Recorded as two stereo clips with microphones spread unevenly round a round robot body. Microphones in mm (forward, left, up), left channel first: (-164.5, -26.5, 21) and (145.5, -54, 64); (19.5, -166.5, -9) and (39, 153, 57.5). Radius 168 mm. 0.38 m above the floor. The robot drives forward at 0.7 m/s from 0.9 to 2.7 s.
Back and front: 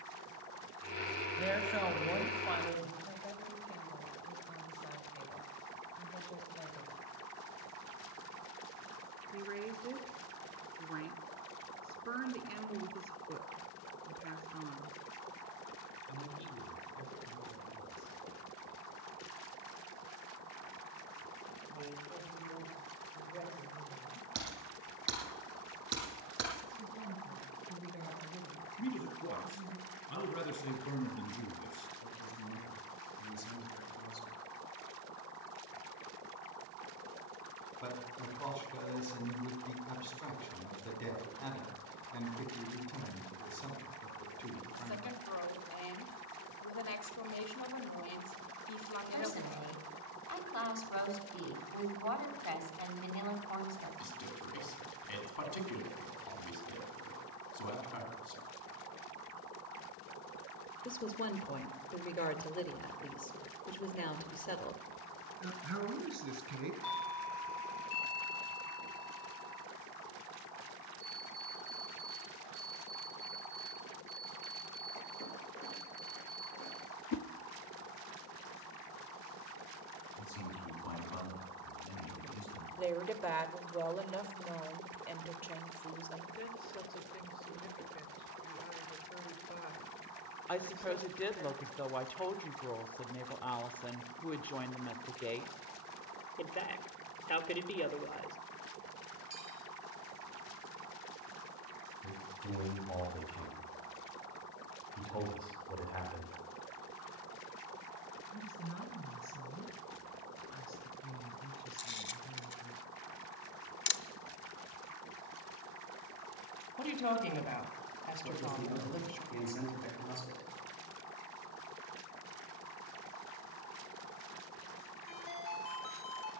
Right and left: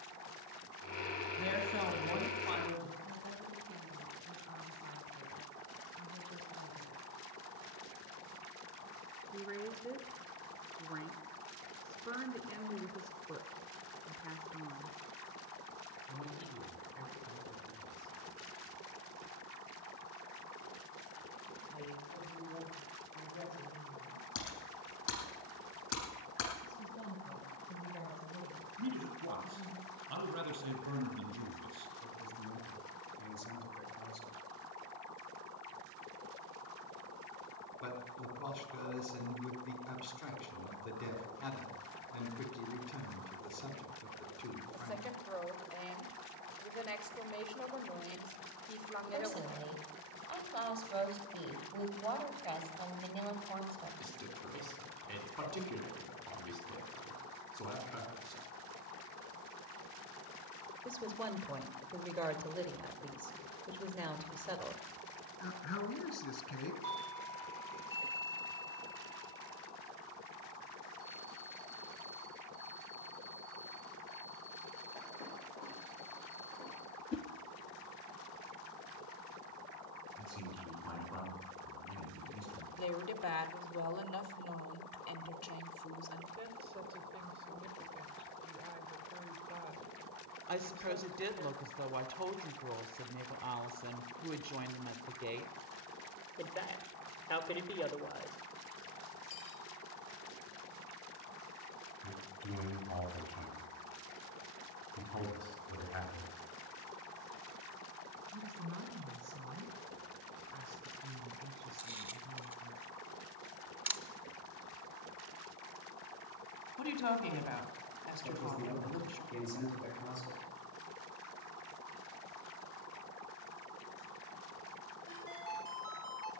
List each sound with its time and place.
1.4 s a woman speaking: 90° right, 3 m; by 2.9 s 110° right, 3 m
3.0 s a woman speaking: 140° left, 2.0 m
9.3 s a woman speaking: 15° right, 1.1 m
16.1 s a man speaking: 175° right, 3 m
21.7 s a woman speaking: 100° right, 8.5 m
24.4 s typing on a keyboard: 60° right, 6 m
26.6 s a woman speaking: 75° right, 7 m
28.8 s a man speaking: 125° left, 4.5 m
32.0 s a man speaking: 155° right, 3 m
37.8 s a man speaking: 105° right, 4 m
44.7 s a woman speaking: straight behind, 1.6 m
49.1 s a woman speaking: 165° left, 2.5 m
54.0 s a man speaking: straight behind, 4 m
60.9 s a woman speaking: 175° right, 1.4 m
65.4 s a man speaking: 60° right, 3.5 m
66.8 s a doorbell: 170° right, 3 m
71.0 s an alarm clock: 115° right, 9.5 m
77.1 s a whoosh: 160° right, 0.6 m
80.2 s a man speaking: straight behind, 5 m
82.8 s a woman speaking: 95° right, 1.3 m
86.3 s a woman speaking: 165° left, 1.5 m
90.5 s a woman speaking: 125° left, 0.8 m
96.4 s a man speaking: 145° right, 1.2 m
99.3 s cutlery clinking: 75° right, 4.5 m
102.0 s a man speaking: 120° right, 2.5 m
108.3 s a woman speaking: 135° left, 3.5 m
111.8 s a camera shutter: 175° right, 0.7 m
116.8 s a woman speaking: 125° right, 2 m
118.2 s a man speaking: 125° right, 8 m
125.1 s a ringtone: 170° right, 2 m